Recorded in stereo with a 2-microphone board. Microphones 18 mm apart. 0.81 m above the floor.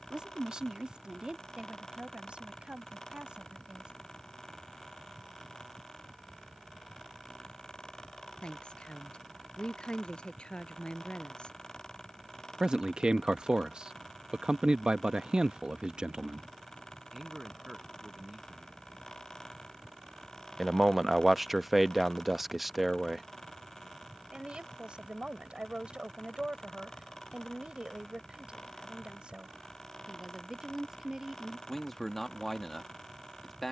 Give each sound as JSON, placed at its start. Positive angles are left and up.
{"t": 0.1, "sound": "a woman speaking", "side_deg": -55}
{"t": 1.6, "sound": "a woman speaking", "side_deg": -70}
{"t": 8.4, "sound": "a woman speaking", "side_deg": 60}
{"t": 12.6, "sound": "a man speaking", "side_deg": -55}
{"t": 17.1, "sound": "a man speaking", "side_deg": -25}
{"t": 20.6, "sound": "a man speaking", "side_deg": -10}
{"t": 24.3, "sound": "a woman speaking", "side_deg": -60}
{"t": 30.1, "sound": "a woman speaking", "side_deg": -30}
{"t": 31.7, "sound": "a man speaking", "side_deg": 10}